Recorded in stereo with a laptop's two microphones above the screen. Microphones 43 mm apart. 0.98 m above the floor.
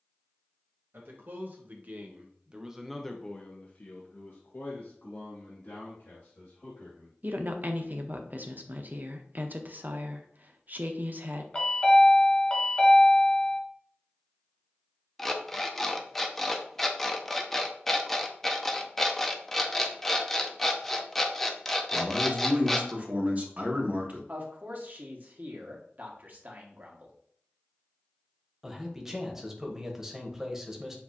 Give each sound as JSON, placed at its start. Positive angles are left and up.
{"t": 0.9, "sound": "a man speaking", "side_deg": -60, "distance_m": 1.5}
{"t": 7.2, "sound": "a woman speaking", "side_deg": -50, "distance_m": 0.6}
{"t": 11.5, "sound": "a chime", "side_deg": 25, "distance_m": 1.5}
{"t": 15.2, "sound": "an alarm clock", "side_deg": 5, "distance_m": 0.6}
{"t": 21.9, "sound": "a man speaking", "side_deg": -40, "distance_m": 1.2}
{"t": 24.3, "sound": "a man speaking", "side_deg": -45, "distance_m": 1.3}
{"t": 28.6, "sound": "a man speaking", "side_deg": -10, "distance_m": 0.8}